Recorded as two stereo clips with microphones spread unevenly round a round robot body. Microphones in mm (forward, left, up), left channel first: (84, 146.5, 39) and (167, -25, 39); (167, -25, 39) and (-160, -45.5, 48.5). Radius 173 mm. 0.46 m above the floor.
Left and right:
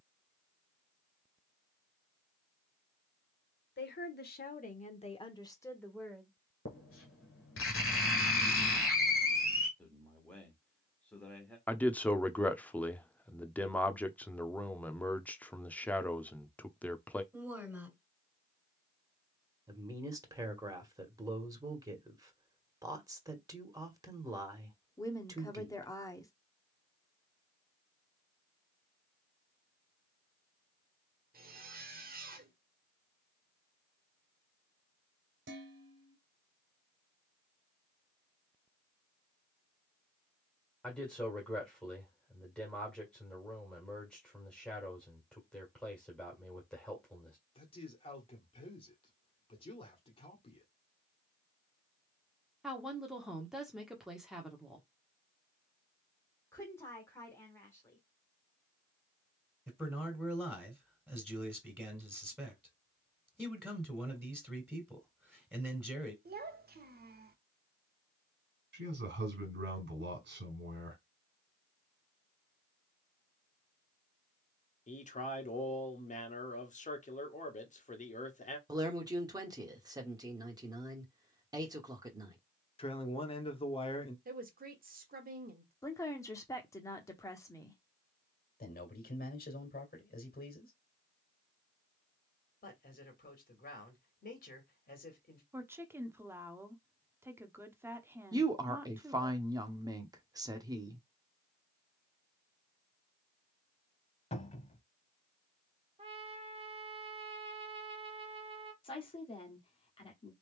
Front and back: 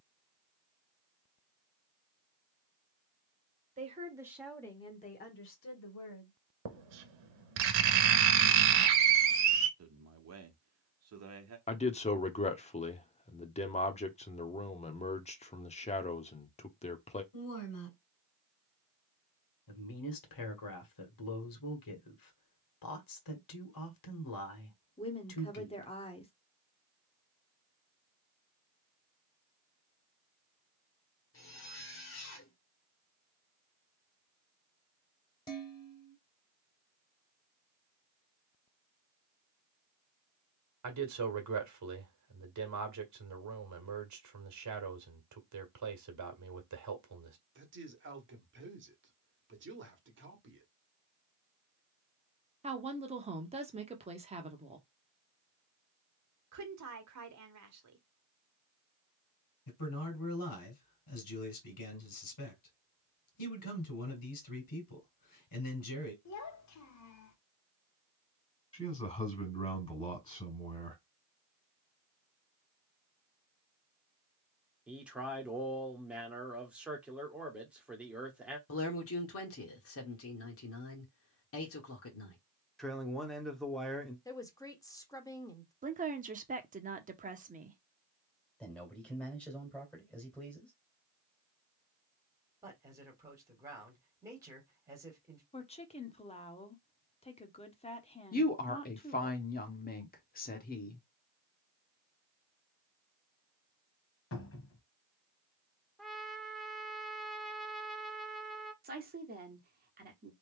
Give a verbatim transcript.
They heard the shouting and they understood the words. In my way, so that I, had... I did so regretfully, and the dim objects in the room emerged from the shadows and took their place. Warm up. The meanest paragraph that blows will give, thoughts that do often lie. Women covered deep. Their eyes. I did so regretfully, and the dim objects in the room emerged from the shadows and took their place about me with the helpfulness. That is, I'll compose it, but you'll have to copy it. How one little home does make a place habitable. Couldn't I? Cried Anne rashly. If Bernard were alive, as Julius began to suspect, he would come to one of these three people, and then Jerry... Yota. She has a husband round the lot somewhere. He tried all manner of circular orbits for the Earth and... Palermo, June twentieth, seventeen ninety-nine, eight o'clock at night. Trailing one end of the wire and... There was great scrubbing and... Blinkiron's respect did not depress me. Then nobody can manage his own property as he pleases? But as it approached the ground, nature, as if... In... For chicken pulao, take a good fat hen. You are a fine much. Young mink, said he. Precisely then, and at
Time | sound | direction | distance
3.8 | a woman speaking | 115° left | 1.4 m
6.7 | writing | 170° left | 1.1 m
9.8 | a man speaking | 165° right | 1.3 m
11.7 | a man speaking | 40° left | 0.7 m
17.3 | a woman speaking | 20° left | 2.5 m
19.7 | a woman speaking | 5° left | 1.6 m
25.0 | a woman speaking | 55° left | 1.1 m
31.3 | a zipper | 35° right | 1.6 m
35.5 | dishes clattering | 70° right | 1.8 m
40.8 | a man speaking | 160° right | 1.7 m
47.5 | a man speaking | 155° left | 1.4 m
52.6 | a woman speaking | 145° right | 1.1 m
56.5 | a woman speaking | 170° right | 1.5 m
59.7 | a man speaking | 25° left | 2.5 m
66.2 | a child speaking | 30° right | 1.2 m
68.7 | a man speaking | 70° right | 2 m
74.9 | a man speaking | 95° left | 1.5 m
78.7 | a man speaking | straight ahead | 1.3 m
82.8 | a man speaking | 90° left | 1.2 m
84.2 | a woman speaking | 70° right | 1.3 m
85.8 | a woman speaking | 165° left | 0.8 m
88.6 | a man speaking | 90° left | 2 m
92.6 | a man speaking | 105° left | 1.8 m
95.5 | a woman speaking | 10° right | 0.9 m
98.3 | a woman speaking | 15° right | 0.9 m
104.3 | a cupboard door | 55° left | 1.1 m
106.0 | a trumpet | 80° right | 0.8 m
108.8 | a woman speaking | 145° left | 1.4 m